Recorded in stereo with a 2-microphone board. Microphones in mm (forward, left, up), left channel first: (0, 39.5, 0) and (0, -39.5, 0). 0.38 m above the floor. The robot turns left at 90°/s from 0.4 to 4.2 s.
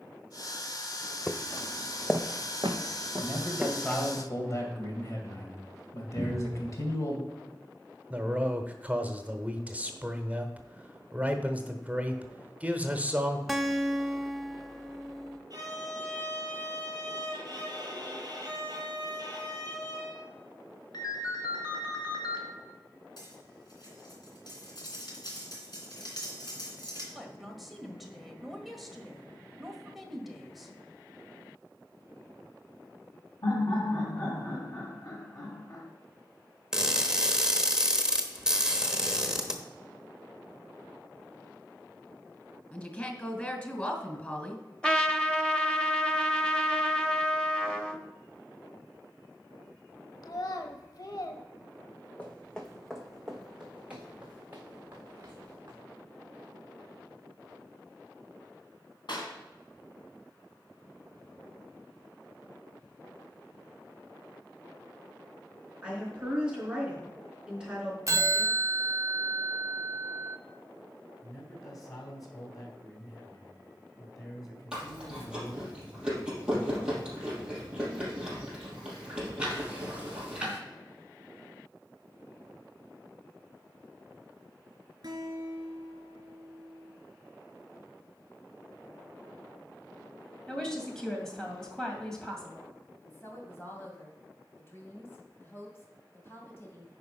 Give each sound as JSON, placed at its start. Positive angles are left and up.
{"t": 1.3, "sound": "footsteps", "side_deg": 0, "distance_m": 0.8}
{"t": 3.2, "sound": "a man speaking", "azimuth_deg": -145, "distance_m": 2.5}
{"t": 6.2, "sound": "a cupboard door", "side_deg": -10, "distance_m": 3.5}
{"t": 8.1, "sound": "a man speaking", "side_deg": -20, "distance_m": 1.0}
{"t": 13.5, "sound": "a guitar", "side_deg": -5, "distance_m": 0.6}
{"t": 15.5, "sound": "a violin", "side_deg": -50, "distance_m": 4.5}
{"t": 20.9, "sound": "a ringtone", "side_deg": 65, "distance_m": 1.9}
{"t": 23.2, "sound": "cutlery clinking", "side_deg": 65, "distance_m": 2.5}
{"t": 27.1, "sound": "a woman speaking", "side_deg": 0, "distance_m": 1.7}
{"t": 33.4, "sound": "laughter", "side_deg": 50, "distance_m": 2.0}
{"t": 36.7, "sound": "crushing", "side_deg": -10, "distance_m": 1.1}
{"t": 42.7, "sound": "a woman speaking", "side_deg": 20, "distance_m": 1.9}
{"t": 44.8, "sound": "a trumpet", "side_deg": 10, "distance_m": 0.8}
{"t": 50.2, "sound": "a child speaking", "side_deg": 55, "distance_m": 0.9}
{"t": 52.2, "sound": "footsteps", "side_deg": 20, "distance_m": 1.4}
{"t": 59.1, "sound": "a clap", "side_deg": 70, "distance_m": 3.0}
{"t": 65.8, "sound": "a woman speaking", "side_deg": -10, "distance_m": 4.5}
{"t": 68.1, "sound": "a bell", "side_deg": -45, "distance_m": 0.5}
{"t": 71.2, "sound": "a man speaking", "side_deg": 45, "distance_m": 3.0}
{"t": 74.7, "sound": "chewing", "side_deg": -10, "distance_m": 4.5}
{"t": 79.4, "sound": "ticking", "side_deg": -10, "distance_m": 3.0}
{"t": 85.0, "sound": "a guitar", "side_deg": -60, "distance_m": 2.5}
{"t": 90.5, "sound": "a woman speaking", "side_deg": 10, "distance_m": 2.5}
{"t": 93.0, "sound": "a woman speaking", "side_deg": 30, "distance_m": 2.5}